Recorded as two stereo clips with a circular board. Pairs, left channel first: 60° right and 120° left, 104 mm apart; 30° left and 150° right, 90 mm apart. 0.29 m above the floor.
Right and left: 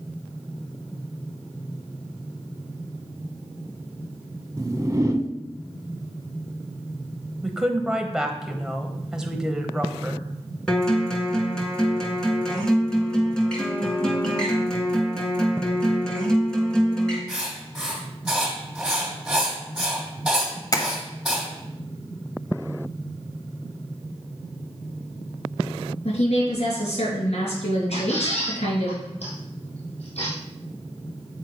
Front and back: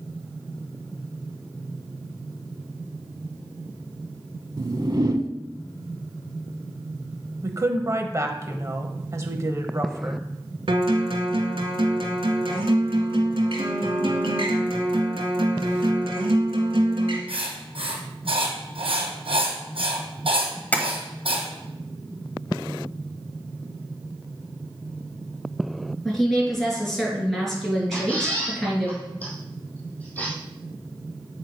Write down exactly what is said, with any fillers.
We couldn't ride back, you know, as we did at Rumford. But he may possess a certain masculine trait, a kind of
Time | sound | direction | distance
4.6 | a whoosh | 175° left | 0.6 m
7.4 | a woman speaking | 160° right | 1.1 m
10.7 | a guitar | 140° right | 1.9 m
17.3 | writing | 155° right | 3 m
20.7 | tapping | 35° right | 1.3 m
26.1 | a woman speaking | 55° right | 3.5 m
27.9 | a squeak | 45° right | 3.5 m